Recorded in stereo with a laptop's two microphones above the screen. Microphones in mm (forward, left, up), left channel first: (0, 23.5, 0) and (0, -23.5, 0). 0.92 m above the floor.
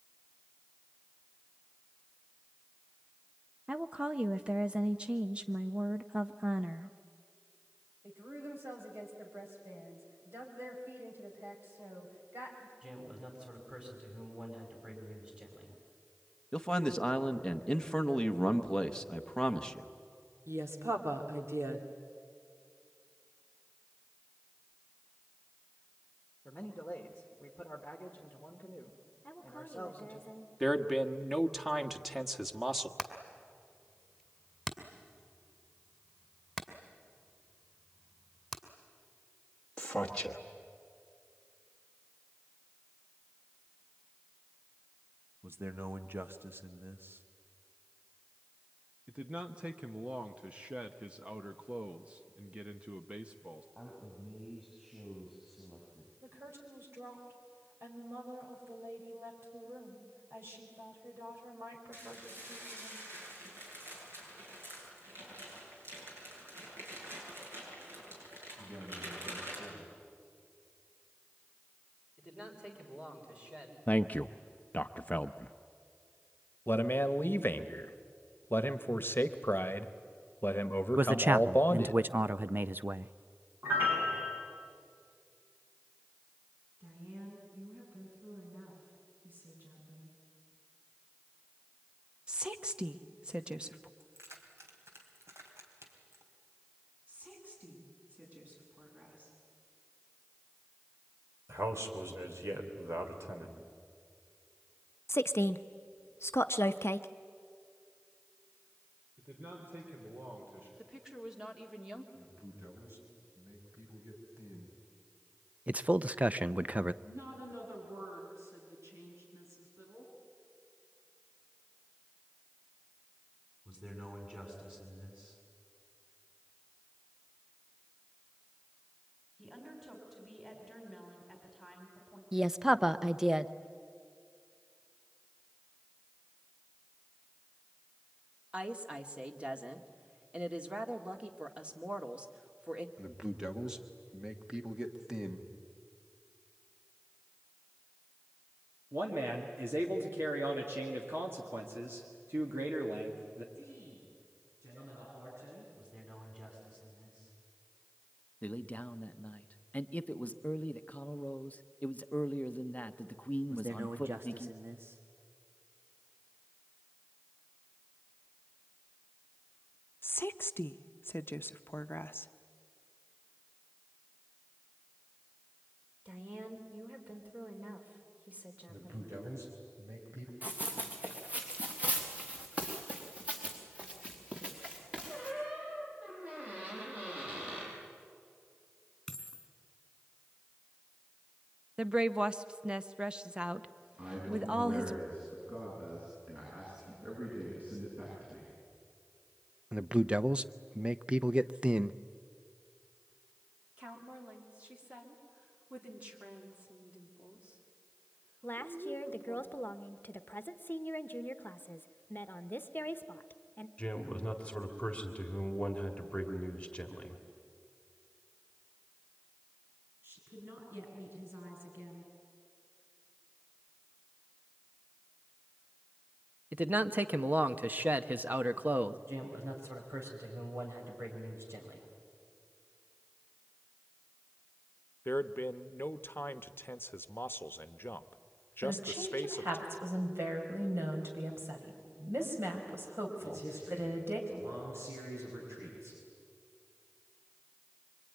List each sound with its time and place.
3.7 s a woman speaking: 25° right (ahead or behind), 0.5 m
8.0 s a woman speaking: 55° right (ahead or behind), 5 m
12.8 s a man speaking: 20° right (ahead or behind), 5.5 m
16.5 s a man speaking: 15° left (ahead or behind), 0.9 m
20.5 s a woman speaking: 75° right (ahead or behind), 2.0 m
26.4 s a man speaking: 30° left (ahead or behind), 1.5 m
29.2 s a woman speaking: 20° left (ahead or behind), 2.5 m
30.6 s a man speaking: centre (ahead or behind), 1.4 m
33.0 s hammering: centre (ahead or behind), 2.5 m
39.8 s a man speaking: 20° left (ahead or behind), 1.2 m
45.4 s a man speaking: 50° right (ahead or behind), 1.0 m
49.1 s a man speaking: 25° right (ahead or behind), 0.7 m
53.8 s a man speaking: 5° right (ahead or behind), 6.5 m
56.2 s a woman speaking: 60° right (ahead or behind), 4.5 m
61.9 s dishes clattering: 60° right (ahead or behind), 8.5 m
68.6 s a man speaking: 50° right (ahead or behind), 6 m
72.2 s a man speaking: 25° right (ahead or behind), 3.5 m
73.9 s a man speaking: 35° left (ahead or behind), 0.6 m
76.7 s a man speaking: 55° left (ahead or behind), 1.1 m
81.0 s a man speaking: 45° right (ahead or behind), 0.5 m
83.6 s a piano: 50° right (ahead or behind), 6.5 m
86.8 s a woman speaking: 50° right (ahead or behind), 9.5 m
92.3 s a woman speaking: 20° right (ahead or behind), 0.9 m
94.0 s keys jangling: 75° right (ahead or behind), 3.5 m
97.1 s a woman speaking: 35° right (ahead or behind), 9.5 m
101.5 s a man speaking: 85° right, 3 m
105.1 s a woman speaking: 70° left (ahead or behind), 0.6 m
109.2 s a man speaking: 55° right (ahead or behind), 4 m
110.8 s a woman speaking: 10° right (ahead or behind), 2 m
112.1 s a man speaking: 60° right (ahead or behind), 5.5 m
115.7 s a man speaking: 30° right (ahead or behind), 0.6 m
117.0 s a woman speaking: 85° right, 8.5 m
123.7 s a man speaking: 25° right (ahead or behind), 8 m
129.4 s a woman speaking: 5° right (ahead or behind), 4 m
132.3 s a woman speaking: 10° right (ahead or behind), 0.7 m
138.5 s a woman speaking: 25° right (ahead or behind), 1.9 m
143.0 s a man speaking: 15° right (ahead or behind), 1.4 m
148.9 s a man speaking: 55° right (ahead or behind), 2.0 m
153.5 s a man speaking: 85° right, 9.5 m
155.8 s a man speaking: 25° right (ahead or behind), 10 m
158.4 s a man speaking: 35° left (ahead or behind), 0.8 m
163.5 s a man speaking: 55° right (ahead or behind), 1.4 m
170.0 s a woman speaking: 55° left (ahead or behind), 0.7 m
176.1 s a woman speaking: 35° right (ahead or behind), 4 m
178.7 s a man speaking: 85° right, 4 m
180.4 s running footsteps: 35° right (ahead or behind), 2.5 m; by 185.4 s 25° right (ahead or behind), 5.5 m
185.1 s a squeak: 35° right (ahead or behind), 8 m
189.1 s a dropped coin: 5° left (ahead or behind), 3 m
191.8 s a woman speaking: 20° right (ahead or behind), 0.7 m
194.0 s a man speaking: 45° right (ahead or behind), 9.5 m
199.7 s a man speaking: 20° right (ahead or behind), 0.6 m
203.8 s a woman speaking: 30° right (ahead or behind), 2.5 m
208.4 s a woman speaking: 50° left (ahead or behind), 1.0 m
213.8 s a man speaking: 25° left (ahead or behind), 2.0 m
220.0 s a woman speaking: 50° right (ahead or behind), 7.5 m
226.5 s a man speaking: 40° right (ahead or behind), 0.8 m
229.1 s a man speaking: 75° right (ahead or behind), 5 m
235.1 s a man speaking: 55° left (ahead or behind), 0.9 m
238.6 s a woman speaking: 60° right (ahead or behind), 4.5 m
243.2 s a man speaking: 80° right, 9 m